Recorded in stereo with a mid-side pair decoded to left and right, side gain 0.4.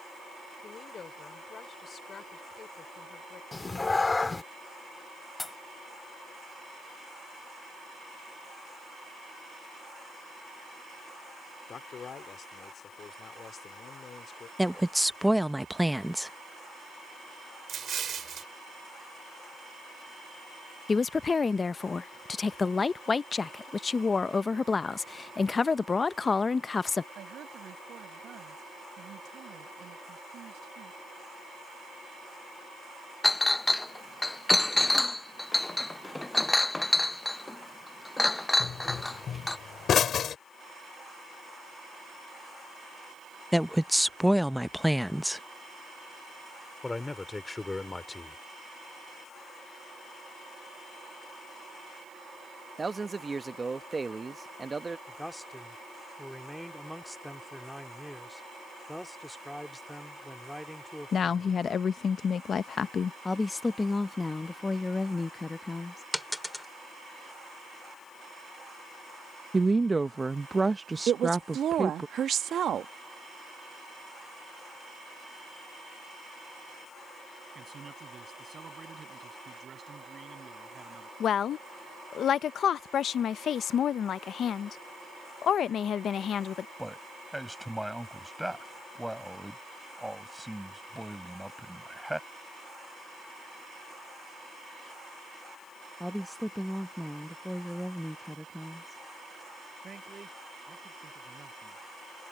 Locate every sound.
0.6 s a woman speaking: 55° left
3.5 s a cat meowing: 30° left
5.4 s a pop: 20° left
11.7 s a man speaking: 55° left
14.6 s a woman speaking: straight ahead
17.7 s an explosion: 55° right
20.9 s a woman speaking: 40° left
27.1 s a woman speaking: 70° right
33.2 s a clink: 15° left
38.6 s a pop: 65° left
43.5 s a woman speaking: 5° left
46.8 s a man speaking: 25° left
52.8 s a man speaking: 25° right
55.1 s a man speaking: 5° left
61.1 s a woman speaking: 55° left
63.2 s a woman speaking: 30° left
66.1 s a dropped coin: 10° left
69.5 s a woman speaking: 20° right
71.1 s a woman speaking: 65° right
77.5 s a man speaking: 45° right
81.2 s a woman speaking: 65° left
86.8 s a man speaking: straight ahead
96.0 s a woman speaking: 5° left
99.8 s a man speaking: 40° right